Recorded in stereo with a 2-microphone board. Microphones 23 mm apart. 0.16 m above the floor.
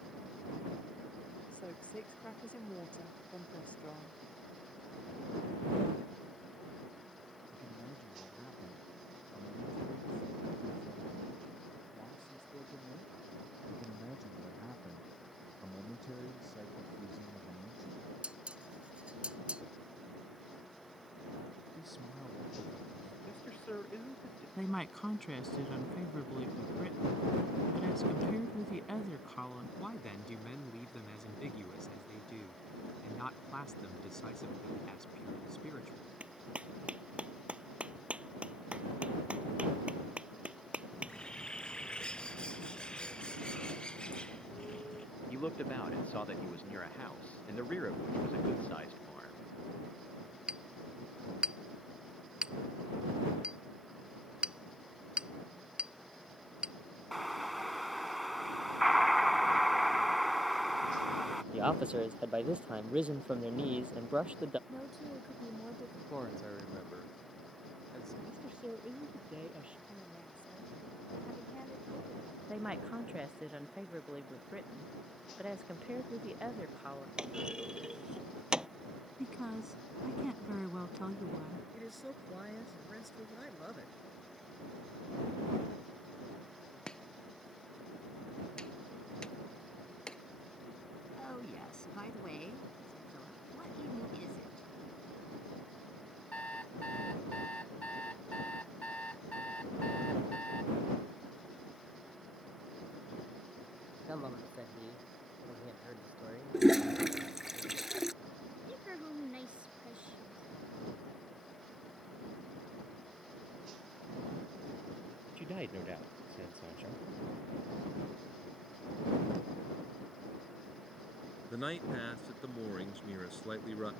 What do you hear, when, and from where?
1.5 s a woman speaking: 75° left (ahead or behind)
7.5 s a man speaking: 35° left (ahead or behind)
13.7 s a man speaking: 5° right (ahead or behind)
18.2 s dishes clattering: 55° right (ahead or behind)
21.8 s a man speaking: 5° right (ahead or behind)
23.2 s a man speaking: 80° left
24.6 s a woman speaking: 15° left (ahead or behind)
29.8 s a man speaking: 25° left (ahead or behind)
36.2 s a clap: 60° right (ahead or behind)
40.9 s a bird: 40° left (ahead or behind)
45.3 s a man speaking: 85° left
50.5 s a clink: 50° right (ahead or behind)
57.1 s an explosion: centre (ahead or behind)
61.5 s a man speaking: 60° right (ahead or behind)
64.7 s a woman speaking: centre (ahead or behind)
66.1 s a man speaking: 20° left (ahead or behind)
68.2 s a man speaking: 55° right (ahead or behind)
69.9 s a woman speaking: 75° left (ahead or behind)
72.5 s a woman speaking: 35° right (ahead or behind)
77.2 s a clunk: 40° right (ahead or behind)
79.2 s a woman speaking: 10° right (ahead or behind)
81.7 s a man speaking: centre (ahead or behind)
86.9 s chopping: 40° left (ahead or behind)
91.2 s a woman speaking: 35° left (ahead or behind)
96.3 s an alarm clock: 70° left (ahead or behind)
104.1 s a man speaking: 75° right (ahead or behind)
106.5 s a toilet flushing: 15° right (ahead or behind)
108.7 s a woman speaking: 60° right (ahead or behind)
115.4 s a man speaking: 70° right (ahead or behind)
121.5 s a man speaking: 15° left (ahead or behind)